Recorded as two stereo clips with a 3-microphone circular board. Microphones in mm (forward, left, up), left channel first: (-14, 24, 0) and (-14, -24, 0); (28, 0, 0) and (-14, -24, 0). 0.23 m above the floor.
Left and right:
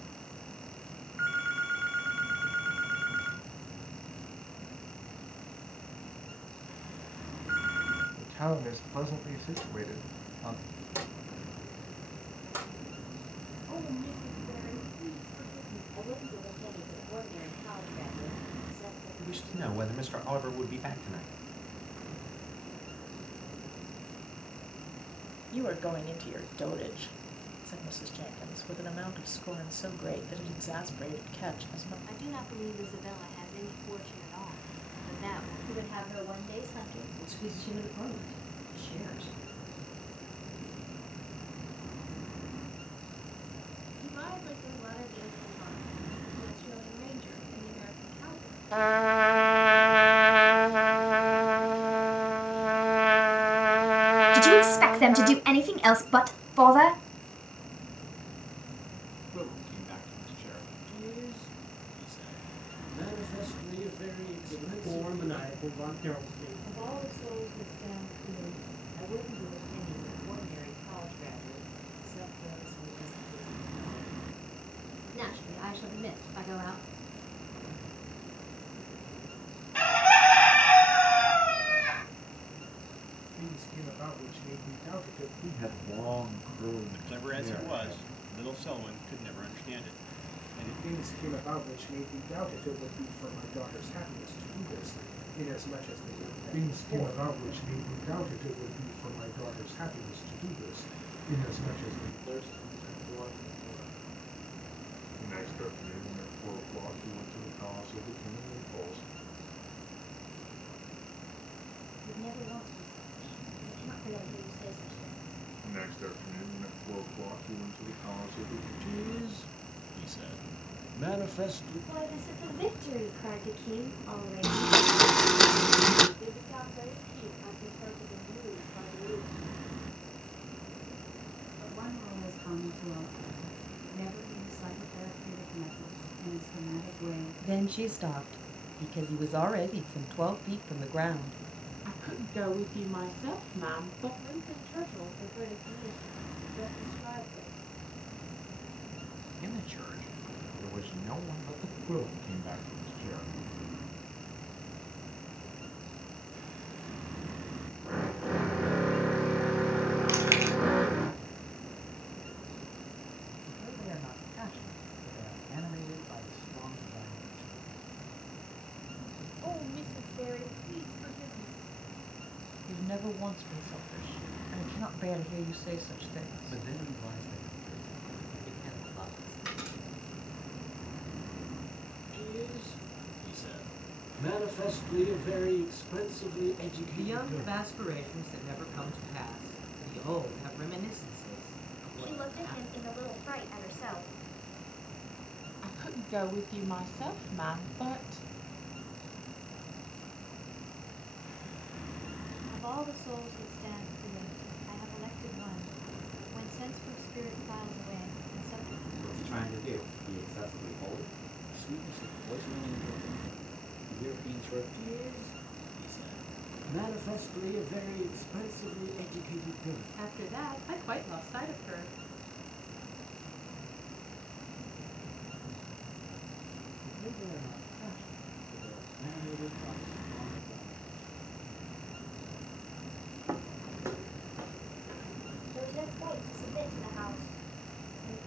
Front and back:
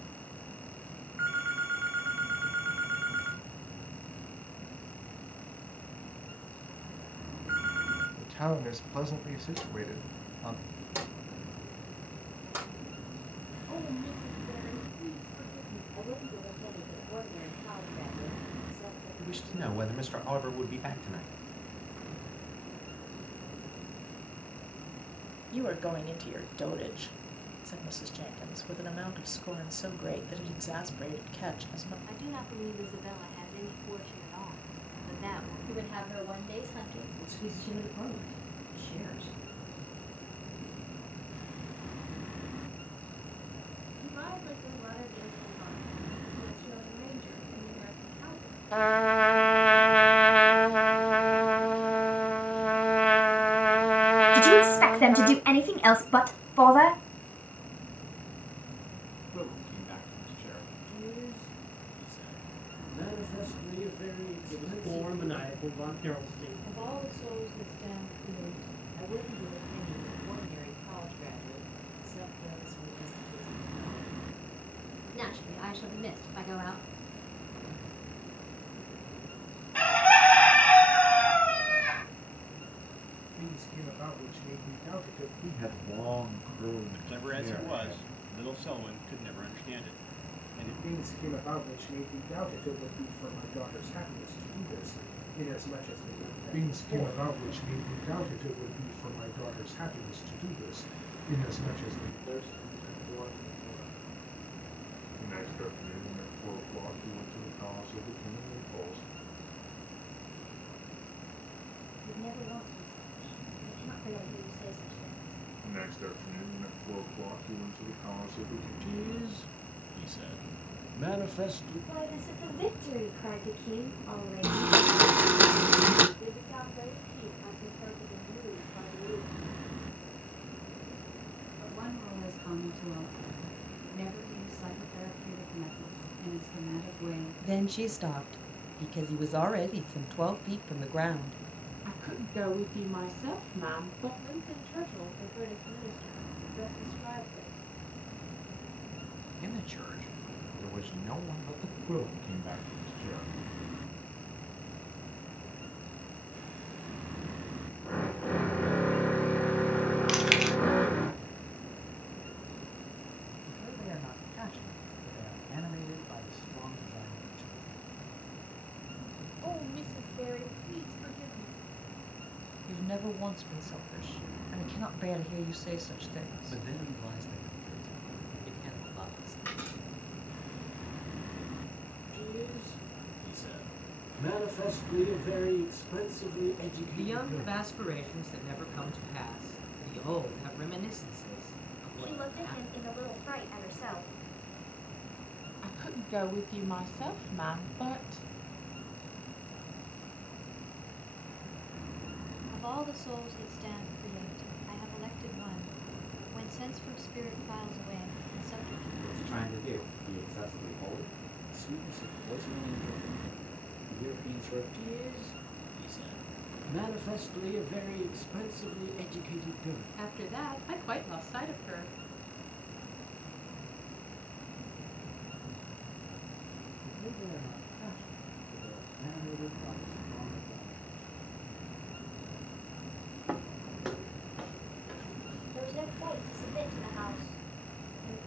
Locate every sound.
1.2 s a phone ringing: 140° right, 1.8 m
8.2 s a man speaking: 75° right, 1.3 m
9.6 s a drawer: 75° right, 4 m
10.9 s a drawer: 115° right, 5 m
13.7 s a woman speaking: 30° right, 2 m
15.9 s a woman speaking: 5° left, 4.5 m
19.2 s a man speaking: 35° right, 1.5 m
25.5 s a woman speaking: 85° left, 1.2 m
32.1 s a woman speaking: 175° left, 1.8 m
35.7 s a woman speaking: 110° right, 4.5 m
37.2 s a man speaking: 10° right, 6.5 m
44.0 s a woman speaking: 170° right, 3.5 m
48.7 s a trumpet: 15° right, 0.6 m
54.3 s a woman speaking: 5° left, 1.6 m
59.3 s a man speaking: straight ahead, 2.5 m
60.9 s a man speaking: straight ahead, 2.5 m
64.5 s a man speaking: 60° right, 3.5 m
66.7 s a woman speaking: 110° right, 4 m
69.0 s a woman speaking: 130° right, 4.5 m
75.1 s a woman speaking: 40° right, 3 m
79.8 s a bird: 55° left, 1.0 m
83.4 s a man speaking: 145° right, 1.5 m
85.4 s a man speaking: 105° right, 3.5 m
86.9 s a man speaking: 150° right, 1.2 m
90.8 s a man speaking: 5° right, 4 m
96.5 s a man speaking: 60° right, 2 m
102.2 s a man speaking: 15° right, 6.5 m
105.2 s a man speaking: 20° left, 1.9 m
112.0 s a woman speaking: 15° right, 6 m
115.6 s a man speaking: 135° right, 3.5 m
118.8 s a man speaking: 150° right, 1.0 m
121.9 s a woman speaking: 15° right, 6.5 m
124.4 s a blender: 175° left, 0.6 m
126.2 s a woman speaking: 5° left, 5.5 m
131.6 s a woman speaking: 85° right, 2.5 m
137.4 s a woman speaking: 60° right, 1.0 m
141.8 s a woman speaking: 140° right, 3 m
144.2 s a woman speaking: 45° right, 4 m
149.4 s a man speaking: 35° right, 1.6 m
151.8 s a man speaking: 120° right, 1.4 m
157.8 s a drill: 15° right, 3 m
160.1 s chewing: 70° right, 1.2 m
163.5 s a man speaking: 55° right, 2.0 m
169.4 s a woman speaking: 60° right, 1.0 m
172.7 s a woman speaking: 65° right, 1.4 m
176.5 s a man speaking: 115° left, 1.2 m
179.4 s a dropped coin: 10° right, 6 m
182.1 s a man speaking: 25° left, 2.5 m
187.0 s a man speaking: 35° right, 2 m
192.0 s a woman speaking: 50° left, 1.8 m
195.6 s a woman speaking: 20° left, 1.1 m
202.5 s a woman speaking: 75° right, 1.5 m
209.0 s a man speaking: 5° left, 2.5 m
211.5 s a man speaking: 145° right, 3.5 m
214.7 s a man speaking: 100° right, 2 m
220.0 s a woman speaking: 50° right, 2 m
226.8 s a man speaking: 15° right, 4.5 m
233.3 s footsteps: 85° right, 0.7 m; by 235.4 s 55° right, 3.5 m
235.6 s a woman speaking: 105° right, 4.5 m